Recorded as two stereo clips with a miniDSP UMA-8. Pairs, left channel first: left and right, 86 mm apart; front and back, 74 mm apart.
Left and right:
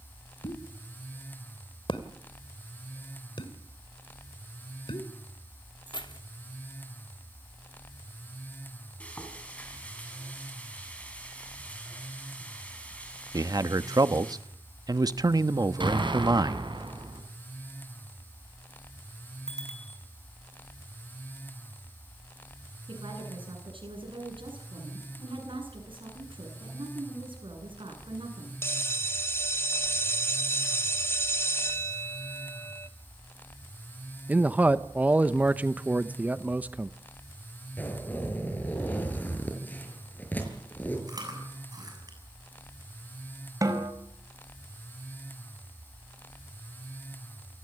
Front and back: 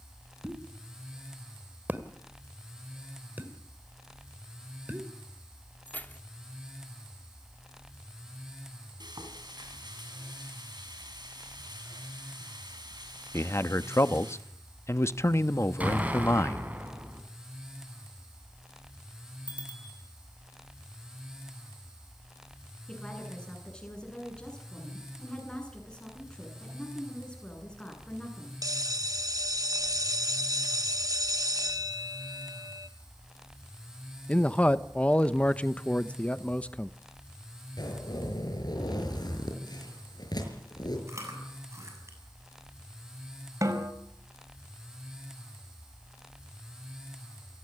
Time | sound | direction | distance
0.4 | a pop | 115° left | 2.0 m
5.9 | keys jangling | 65° left | 1.7 m
9.0 | frying | 165° left | 6.5 m
13.3 | a man speaking | 50° right | 1.0 m
15.8 | an explosion | 110° right | 4 m
19.5 | a bicycle bell | 10° left | 6.5 m
22.9 | a woman speaking | 80° right | 9 m
28.6 | a bell | 150° left | 1.3 m
34.3 | a man speaking | 50° right | 0.8 m
37.8 | a zipper | 20° left | 6 m
41.1 | chewing | 130° right | 7 m
43.6 | a snare drum | 140° right | 4 m